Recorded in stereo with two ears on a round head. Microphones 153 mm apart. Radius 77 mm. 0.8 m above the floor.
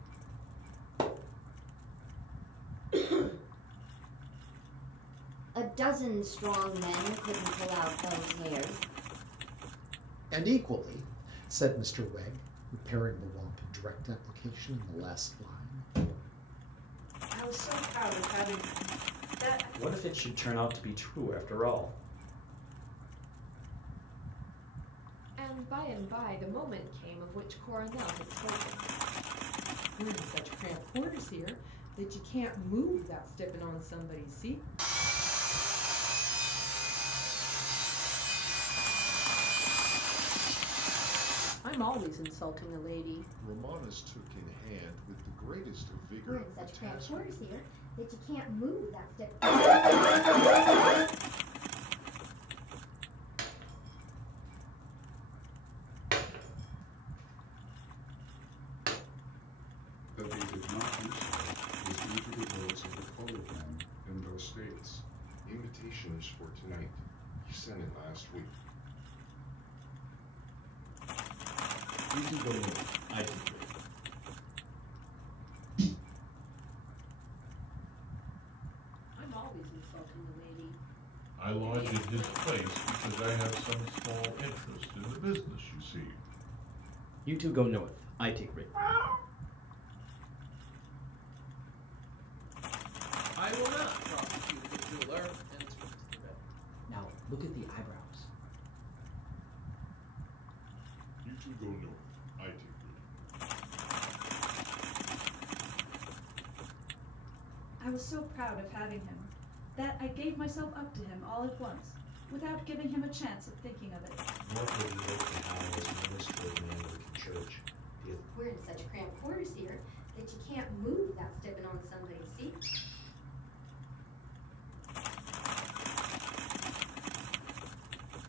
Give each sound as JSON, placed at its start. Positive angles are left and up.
{"t": 1.0, "sound": "a splash", "side_deg": -25, "distance_m": 0.9}
{"t": 2.9, "sound": "a cough", "side_deg": -40, "distance_m": 1.3}
{"t": 5.5, "sound": "a woman speaking", "side_deg": -30, "distance_m": 0.7}
{"t": 10.3, "sound": "a man speaking", "side_deg": -20, "distance_m": 0.7}
{"t": 15.9, "sound": "a thud", "side_deg": -20, "distance_m": 1.6}
{"t": 17.3, "sound": "a woman speaking", "side_deg": 65, "distance_m": 2.5}
{"t": 19.8, "sound": "a man speaking", "side_deg": 20, "distance_m": 1.0}
{"t": 25.4, "sound": "a woman speaking", "side_deg": -65, "distance_m": 1.0}
{"t": 30.0, "sound": "a woman speaking", "side_deg": 40, "distance_m": 0.9}
{"t": 34.8, "sound": "sawing", "side_deg": -5, "distance_m": 0.9}
{"t": 41.6, "sound": "a woman speaking", "side_deg": 20, "distance_m": 0.6}
{"t": 43.4, "sound": "a man speaking", "side_deg": -30, "distance_m": 0.7}
{"t": 46.3, "sound": "a woman speaking", "side_deg": 20, "distance_m": 1.3}
{"t": 49.4, "sound": "an alarm", "side_deg": 5, "distance_m": 0.8}
{"t": 53.4, "sound": "breaking glass", "side_deg": -50, "distance_m": 1.0}
{"t": 60.2, "sound": "a man speaking", "side_deg": 70, "distance_m": 2.5}
{"t": 65.5, "sound": "a man speaking", "side_deg": 60, "distance_m": 2.5}
{"t": 72.1, "sound": "a man speaking", "side_deg": -40, "distance_m": 1.0}
{"t": 75.8, "sound": "a snare drum", "side_deg": -65, "distance_m": 1.5}
{"t": 79.2, "sound": "a woman speaking", "side_deg": 50, "distance_m": 2.0}
{"t": 81.4, "sound": "a man speaking", "side_deg": -35, "distance_m": 1.5}
{"t": 87.3, "sound": "a man speaking", "side_deg": -10, "distance_m": 0.7}
{"t": 88.7, "sound": "a cat meowing", "side_deg": -25, "distance_m": 0.6}
{"t": 93.3, "sound": "a woman speaking", "side_deg": -60, "distance_m": 0.9}
{"t": 96.9, "sound": "a man speaking", "side_deg": 25, "distance_m": 0.6}
{"t": 101.2, "sound": "a man speaking", "side_deg": -50, "distance_m": 1.2}
{"t": 107.8, "sound": "a woman speaking", "side_deg": 10, "distance_m": 1.2}
{"t": 114.5, "sound": "a man speaking", "side_deg": 65, "distance_m": 2.5}
{"t": 118.3, "sound": "a woman speaking", "side_deg": 50, "distance_m": 2.0}
{"t": 122.6, "sound": "a bird", "side_deg": 10, "distance_m": 0.7}